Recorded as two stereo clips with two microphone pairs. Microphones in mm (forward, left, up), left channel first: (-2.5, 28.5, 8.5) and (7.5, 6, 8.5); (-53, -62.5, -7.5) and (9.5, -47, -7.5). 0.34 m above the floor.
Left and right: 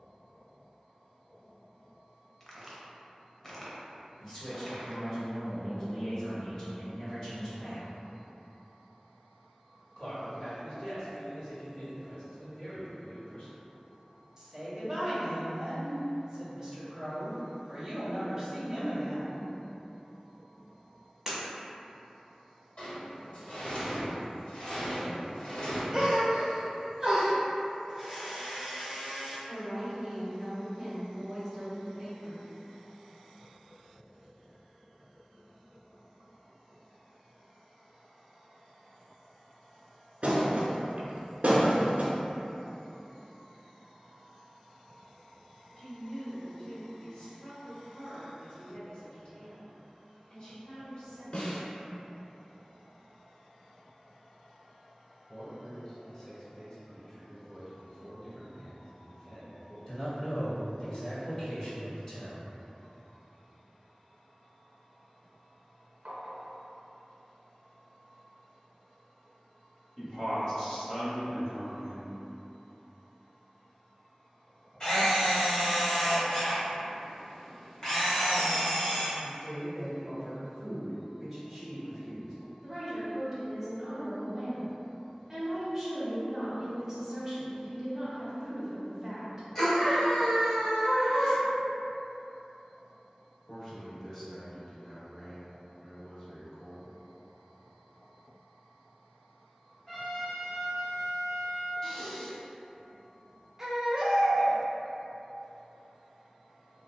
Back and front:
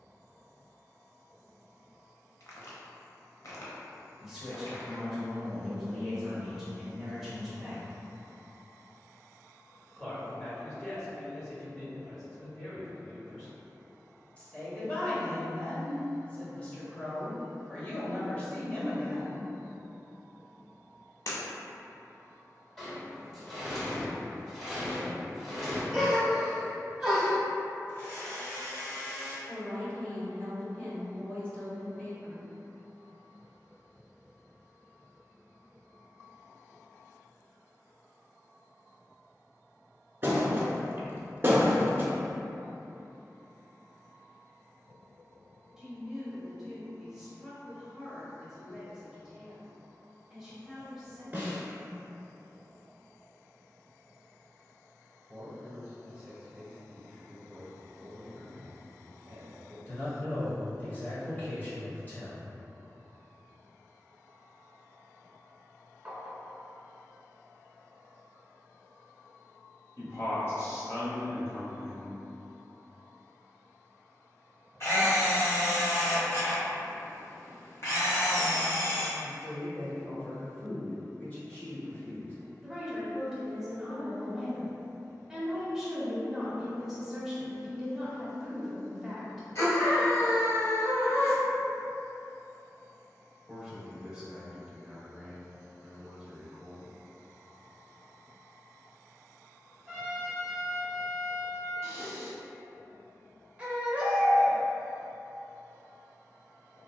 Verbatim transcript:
The switch after module one opens liaison agent and never changed back. Clark went back to his desk, feeling as if he'd been in the presence of a very familiar person. Say goodbye to him, then, said Mister Crow, or you'll never see him again. Her right hand held the pen poised over the paper. She knew that the dude would be struck with horror as he read such a tale, and she found her sensitive to him. Four hundred sixty-six bits of imagery were put in four different men and four... Do not know the exact location of the town. He paused, stunned and comprehended. Dave then offered her food, which she refused. The writer quoted it as an honorable man, and I am sure he would not make this assertion if he did not have proof of the fact. Fortunately, this magnet did not ring, but it was very cold.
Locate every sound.
2.4 s a crack: straight behind, 0.6 m
4.2 s a man speaking: 100° left, 1.2 m
10.0 s a man speaking: 120° left, 1.6 m
14.4 s a woman speaking: 120° right, 1.0 m
21.3 s breaking glass: 145° right, 0.9 m
22.8 s a sliding door: 115° left, 1.2 m
25.9 s a gasp: 65° right, 1.2 m
27.9 s a blender: 140° right, 1.1 m
29.5 s a woman speaking: 125° right, 1.2 m
40.2 s a thud: 45° right, 0.6 m
45.8 s a woman speaking: 95° left, 1.0 m
51.3 s a snare drum: 75° left, 0.9 m
55.3 s a man speaking: 70° left, 1.3 m
59.9 s a man speaking: 155° left, 1.3 m
66.0 s tapping: 65° right, 0.8 m
70.0 s a man speaking: 170° left, 1.4 m
74.8 s a camera shutter: 165° left, 1.3 m
79.2 s a woman speaking: 155° right, 1.5 m
82.6 s a woman speaking: 65° right, 0.9 m
89.5 s a scream: straight behind, 1.5 m
93.5 s a man speaking: 75° left, 0.8 m
99.9 s a trumpet: 95° left, 1.4 m
101.8 s breathing: 55° left, 1.0 m
103.6 s a baby crying: 35° right, 0.7 m